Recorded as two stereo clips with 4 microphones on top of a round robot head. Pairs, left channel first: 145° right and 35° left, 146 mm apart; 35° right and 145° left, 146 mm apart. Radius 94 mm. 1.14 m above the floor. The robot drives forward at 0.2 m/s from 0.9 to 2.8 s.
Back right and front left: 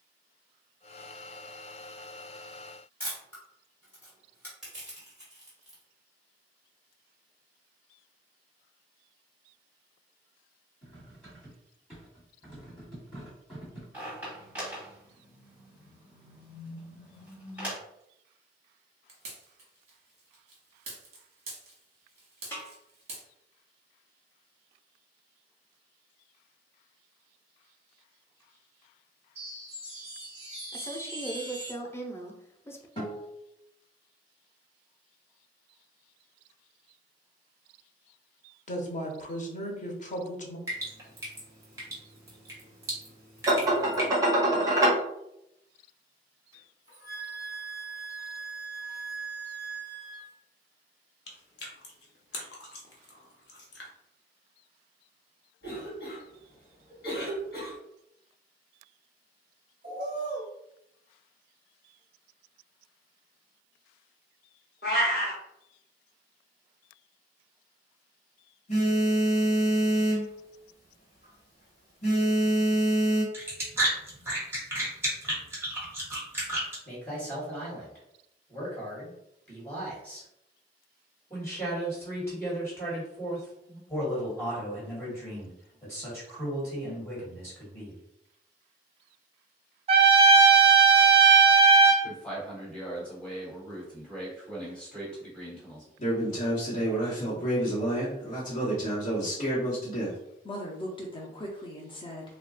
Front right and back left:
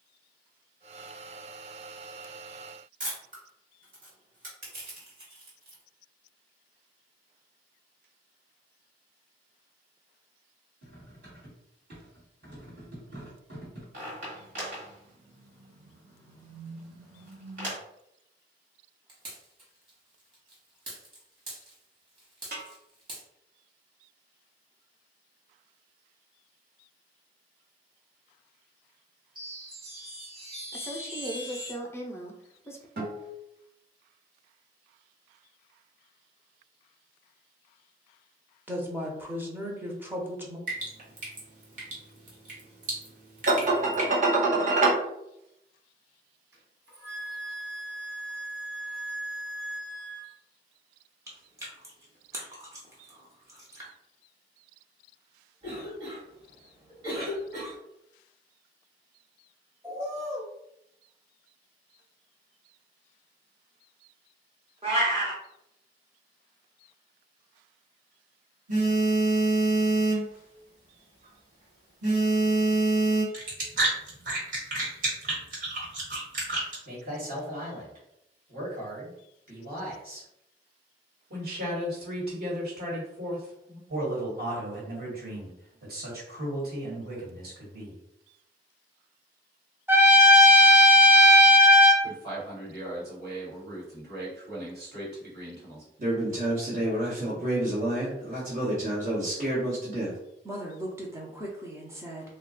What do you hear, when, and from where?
3.0 s a camera shutter: 145° left, 1.1 m
4.6 s crushing: 120° left, 1.4 m
10.8 s cutlery clinking: 130° left, 1.6 m
13.9 s a squeak: 115° left, 1.3 m
19.1 s a pop: 85° left, 1.1 m
22.5 s a snare drum: 140° left, 0.7 m
29.4 s a chime: 85° left, 1.1 m
30.7 s a woman speaking: 90° right, 0.6 m
33.0 s a guitar: 155° left, 1.5 m
38.7 s a woman speaking: 140° right, 0.8 m
40.7 s dripping: 110° left, 1.1 m
43.5 s dishes clattering: 105° left, 0.7 m
46.5 s a flute: 155° left, 1.7 m
51.3 s chewing: 145° right, 0.6 m
55.6 s a cough: 155° right, 1.1 m
59.8 s a bird: 80° left, 0.6 m
64.8 s a cat meowing: 165° right, 0.9 m
68.7 s a phone buzzing: straight behind, 1.5 m
73.3 s chewing: 110° left, 1.3 m
76.8 s a man speaking: 135° left, 1.7 m
81.3 s a woman speaking: 140° left, 1.5 m
83.9 s a man speaking: 140° left, 1.8 m
89.9 s a trumpet: 70° left, 0.7 m
92.0 s a man speaking: 135° left, 1.6 m
96.0 s a man speaking: 170° left, 1.0 m
100.5 s a woman speaking: 160° right, 0.6 m